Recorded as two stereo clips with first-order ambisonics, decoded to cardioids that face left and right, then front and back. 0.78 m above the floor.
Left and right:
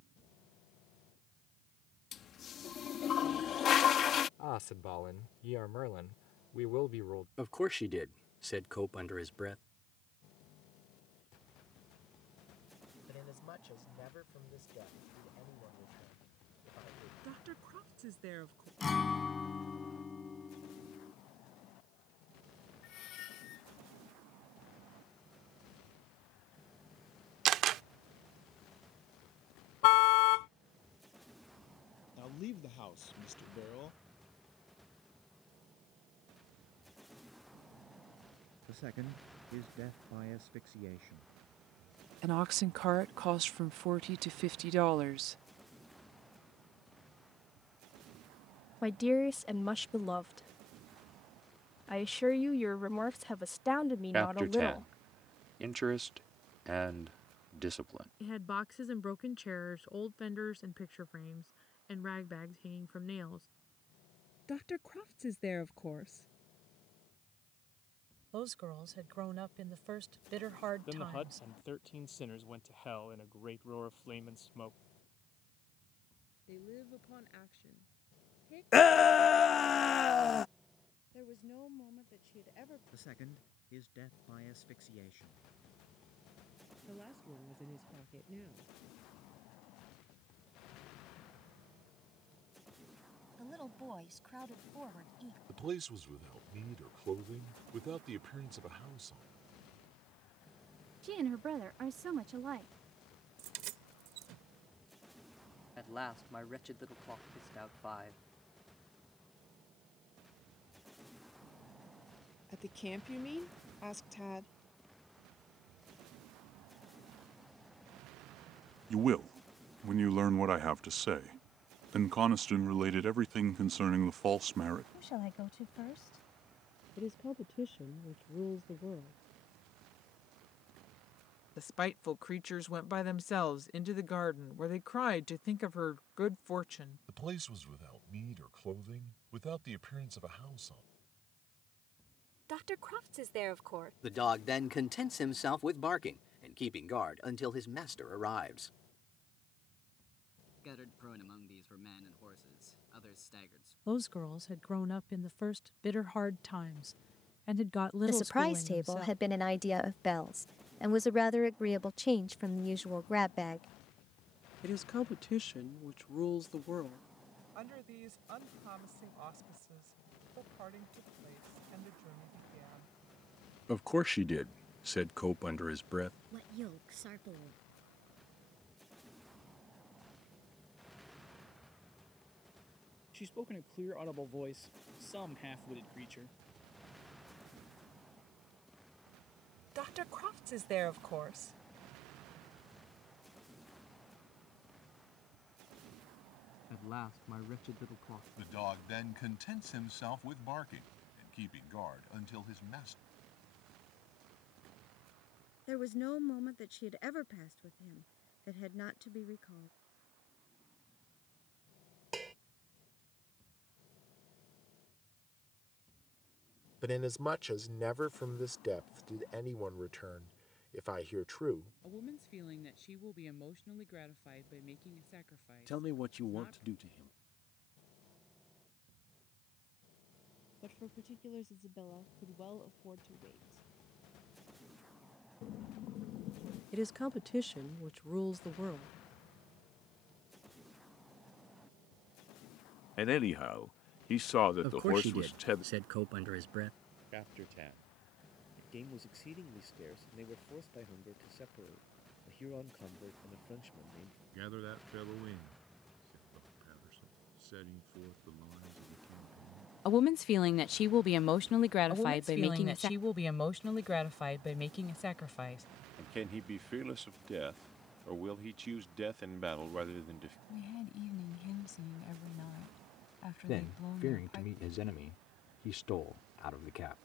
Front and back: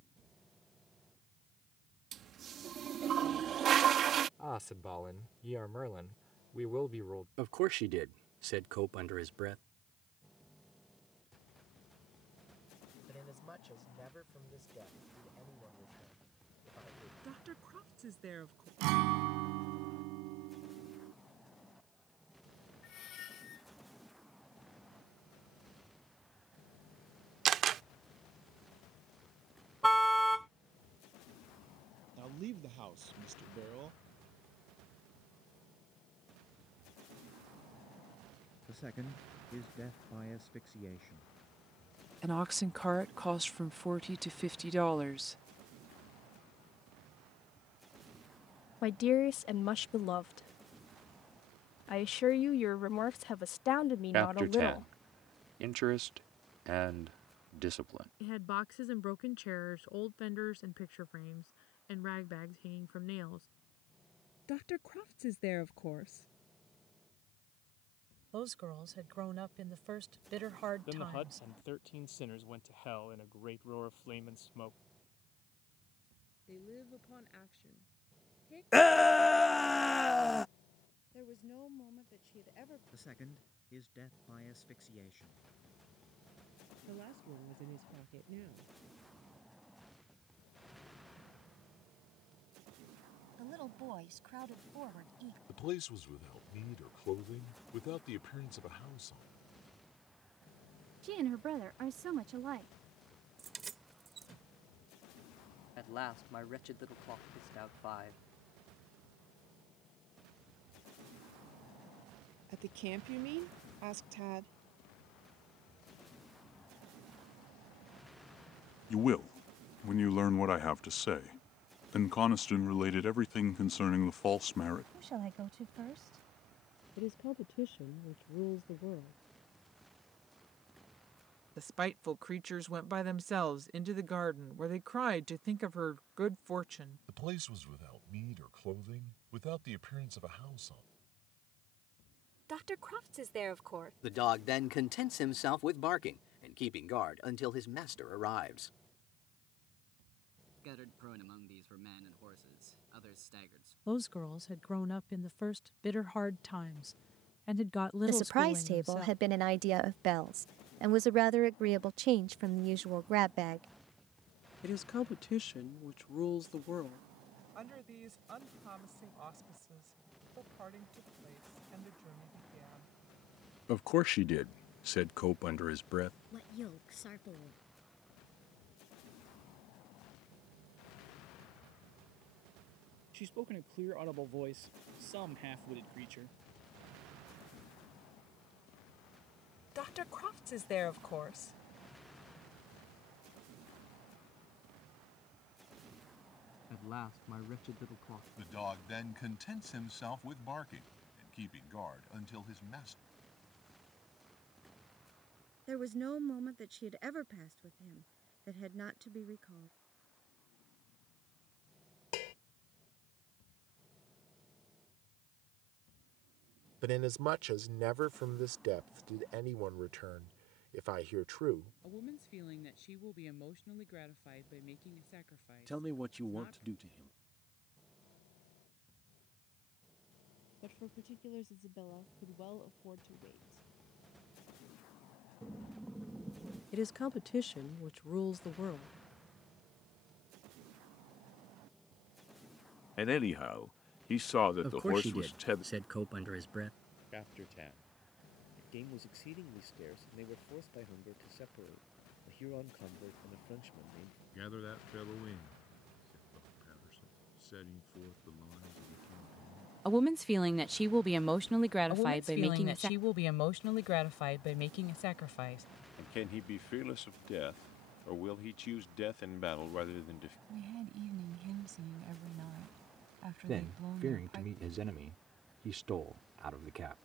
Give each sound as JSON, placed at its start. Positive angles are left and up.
{"t": 2.1, "sound": "a toilet flushing", "azimuth_deg": 135}
{"t": 4.4, "sound": "a man speaking", "azimuth_deg": 85}
{"t": 7.4, "sound": "a man speaking", "azimuth_deg": 175}
{"t": 13.1, "sound": "a man speaking", "azimuth_deg": 85}
{"t": 17.2, "sound": "a woman speaking", "azimuth_deg": -115}
{"t": 18.8, "sound": "a guitar", "azimuth_deg": 160}
{"t": 22.8, "sound": "a squeak", "azimuth_deg": 50}
{"t": 27.4, "sound": "a camera shutter", "azimuth_deg": -130}
{"t": 29.8, "sound": "a car horn", "azimuth_deg": 90}
{"t": 32.2, "sound": "a man speaking", "azimuth_deg": 135}
{"t": 38.7, "sound": "a man speaking", "azimuth_deg": -90}
{"t": 42.2, "sound": "a woman speaking", "azimuth_deg": -95}
{"t": 48.8, "sound": "a woman speaking", "azimuth_deg": 10}
{"t": 54.1, "sound": "a man speaking", "azimuth_deg": -165}
{"t": 58.2, "sound": "a woman speaking", "azimuth_deg": 20}
{"t": 64.5, "sound": "a woman speaking", "azimuth_deg": 15}
{"t": 68.3, "sound": "a woman speaking", "azimuth_deg": -135}
{"t": 70.9, "sound": "a man speaking", "azimuth_deg": 25}
{"t": 76.5, "sound": "a woman speaking", "azimuth_deg": 75}
{"t": 78.7, "sound": "a shout", "azimuth_deg": 70}
{"t": 81.1, "sound": "a woman speaking", "azimuth_deg": 50}
{"t": 82.9, "sound": "a man speaking", "azimuth_deg": 75}
{"t": 86.9, "sound": "a woman speaking", "azimuth_deg": -175}
{"t": 93.4, "sound": "a woman speaking", "azimuth_deg": -175}
{"t": 95.5, "sound": "a man speaking", "azimuth_deg": -30}
{"t": 101.0, "sound": "a woman speaking", "azimuth_deg": -140}
{"t": 103.4, "sound": "keys jangling", "azimuth_deg": -110}
{"t": 105.8, "sound": "a man speaking", "azimuth_deg": 5}
{"t": 112.5, "sound": "a woman speaking", "azimuth_deg": 175}
{"t": 118.9, "sound": "a man speaking", "azimuth_deg": -45}
{"t": 124.9, "sound": "a woman speaking", "azimuth_deg": 125}
{"t": 127.0, "sound": "a woman speaking", "azimuth_deg": 15}
{"t": 131.6, "sound": "a woman speaking", "azimuth_deg": 130}
{"t": 137.1, "sound": "a man speaking", "azimuth_deg": -150}
{"t": 142.5, "sound": "a woman speaking", "azimuth_deg": -120}
{"t": 144.0, "sound": "a man speaking", "azimuth_deg": 25}
{"t": 150.6, "sound": "a man speaking", "azimuth_deg": 155}
{"t": 153.9, "sound": "a woman speaking", "azimuth_deg": 60}
{"t": 158.1, "sound": "a woman speaking", "azimuth_deg": 170}
{"t": 164.6, "sound": "a woman speaking", "azimuth_deg": 45}
{"t": 167.6, "sound": "a woman speaking", "azimuth_deg": -120}
{"t": 173.7, "sound": "a man speaking", "azimuth_deg": 5}
{"t": 176.3, "sound": "a woman speaking", "azimuth_deg": -50}
{"t": 183.1, "sound": "a man speaking", "azimuth_deg": 175}
{"t": 189.8, "sound": "a woman speaking", "azimuth_deg": -50}
{"t": 196.7, "sound": "a man speaking", "azimuth_deg": 50}
{"t": 198.4, "sound": "a man speaking", "azimuth_deg": 70}
{"t": 205.7, "sound": "a woman speaking", "azimuth_deg": 115}
{"t": 212.1, "sound": "dishes clattering", "azimuth_deg": -10}
{"t": 216.8, "sound": "a man speaking", "azimuth_deg": 180}
{"t": 221.8, "sound": "a woman speaking", "azimuth_deg": 35}
{"t": 225.7, "sound": "a man speaking", "azimuth_deg": 90}
{"t": 230.6, "sound": "a woman speaking", "azimuth_deg": 30}
{"t": 235.4, "sound": "breathing", "azimuth_deg": 95}
{"t": 236.7, "sound": "a woman speaking", "azimuth_deg": 5}
{"t": 243.0, "sound": "a man speaking", "azimuth_deg": 55}
{"t": 244.6, "sound": "a man speaking", "azimuth_deg": -95}
{"t": 247.1, "sound": "a man speaking", "azimuth_deg": -80}
{"t": 248.7, "sound": "a man speaking", "azimuth_deg": 20}
{"t": 254.3, "sound": "a man speaking", "azimuth_deg": -60}
{"t": 259.9, "sound": "a woman speaking", "azimuth_deg": 95}
{"t": 261.9, "sound": "a woman speaking", "azimuth_deg": 15}
{"t": 266.0, "sound": "a man speaking", "azimuth_deg": -20}
{"t": 270.5, "sound": "a woman speaking", "azimuth_deg": 130}
{"t": 273.5, "sound": "a man speaking", "azimuth_deg": 120}